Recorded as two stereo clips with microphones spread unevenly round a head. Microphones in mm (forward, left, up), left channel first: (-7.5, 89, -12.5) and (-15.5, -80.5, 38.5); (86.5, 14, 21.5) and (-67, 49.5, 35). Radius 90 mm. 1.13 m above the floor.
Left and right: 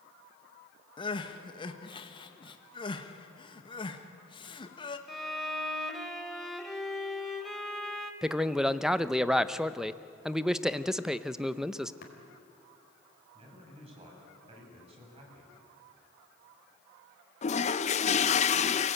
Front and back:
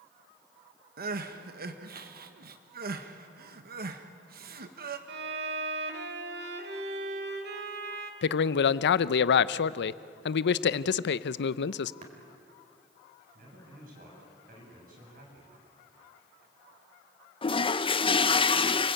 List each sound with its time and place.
1.0 s crying: 140° left, 1.6 m
5.1 s a violin: 175° right, 1.5 m
8.2 s a man speaking: 5° right, 0.6 m
12.0 s tapping: 125° left, 4.5 m
13.3 s a man speaking: 150° right, 7.5 m
17.4 s a toilet flushing: 40° left, 0.9 m